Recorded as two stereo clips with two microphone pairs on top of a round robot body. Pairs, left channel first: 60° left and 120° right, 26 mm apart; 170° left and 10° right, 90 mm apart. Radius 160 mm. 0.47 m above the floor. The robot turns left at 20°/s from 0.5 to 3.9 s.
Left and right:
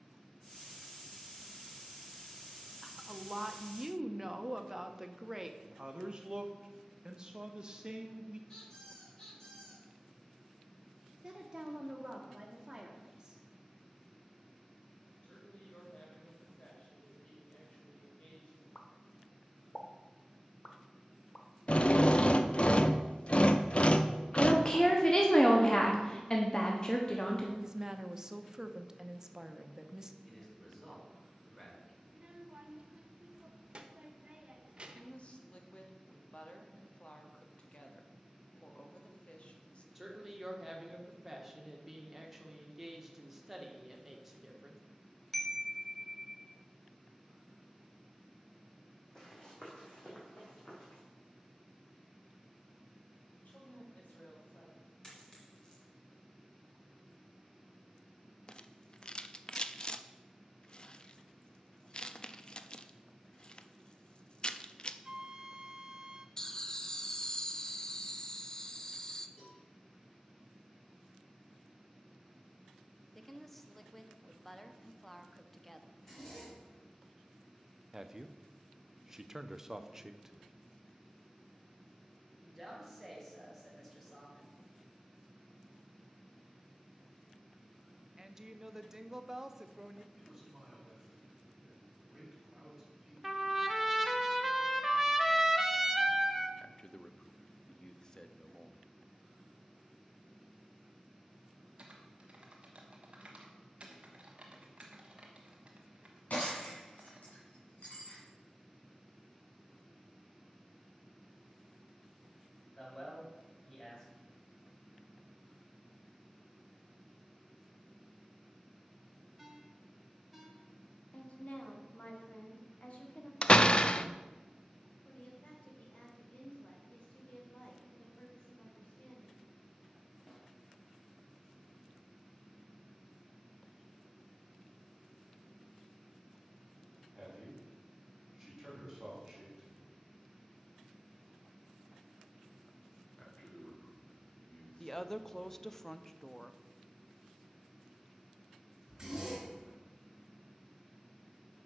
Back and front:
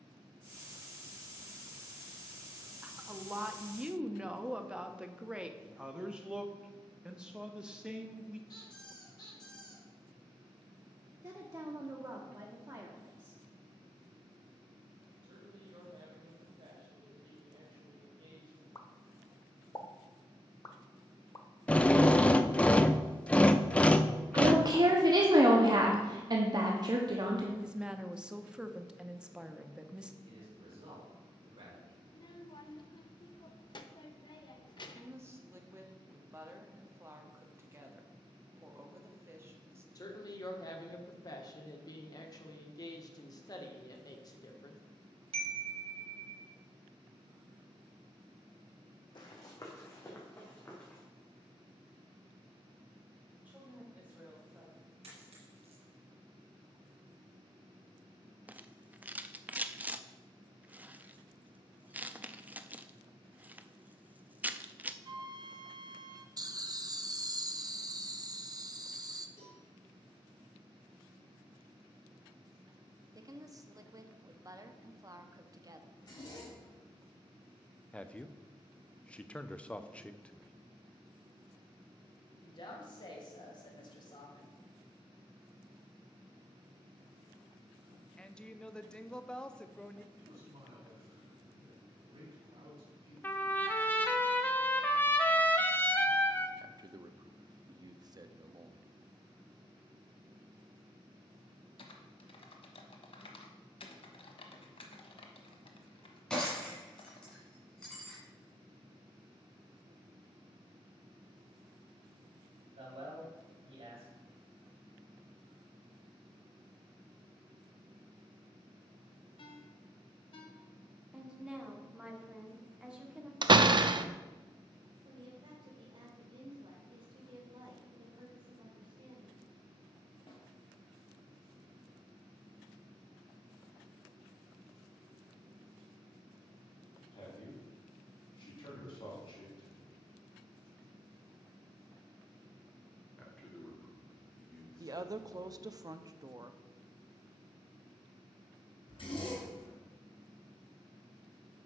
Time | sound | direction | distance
2.8 | a woman speaking | 90° right | 1.0 m
5.6 | a man speaking | 105° right | 1.0 m
8.5 | a squeak | 125° left | 4.5 m
11.2 | a woman speaking | 60° right | 1.6 m
15.2 | a woman speaking | 20° left | 3 m
18.8 | a pop | 115° left | 0.6 m
21.7 | a drill | 105° left | 0.6 m
24.3 | a woman speaking | 10° left | 1.3 m
27.6 | a woman speaking | 110° right | 1.0 m
30.2 | a man speaking | 10° right | 3 m
32.0 | a child speaking | 165° right | 1.1 m
34.8 | a woman speaking | 50° left | 1.4 m
40.0 | a woman speaking | 165° left | 1.7 m
45.3 | a chime | 15° right | 0.8 m
49.1 | running footsteps | 125° left | 1.9 m
53.3 | a woman speaking | 65° left | 3 m
55.0 | a dropped coin | straight ahead | 2 m
58.5 | a rattle | 70° left | 0.7 m
65.0 | a flute | 55° right | 0.5 m
66.4 | laughter | 5° left | 0.9 m
69.4 | a cowbell | 120° left | 4.5 m
73.2 | a woman speaking | 25° right | 1.0 m
76.0 | a zipper | 135° left | 3.5 m
77.9 | a man speaking | 160° right | 0.7 m
82.4 | a woman speaking | 150° left | 3 m
88.2 | a woman speaking | 155° right | 0.7 m
90.1 | a man speaking | 30° right | 2.5 m
93.2 | a trumpet | 175° left | 1.3 m
96.6 | a man speaking | 10° left | 0.8 m
101.8 | typing on a keyboard | 170° right | 1.1 m
106.3 | breaking glass | 90° left | 3 m
112.8 | a man speaking | 5° right | 3.5 m
119.4 | a ringtone | 155° left | 1.6 m
121.1 | a woman speaking | 75° left | 1.8 m
123.4 | a door slam | 15° left | 0.6 m
125.0 | a woman speaking | 20° left | 2.5 m
130.3 | a snare drum | 140° left | 3 m
137.2 | a man speaking | 155° left | 4 m
143.2 | a man speaking | 95° left | 2.5 m
144.8 | a woman speaking | 15° right | 0.7 m
148.9 | a zipper | 170° left | 4.5 m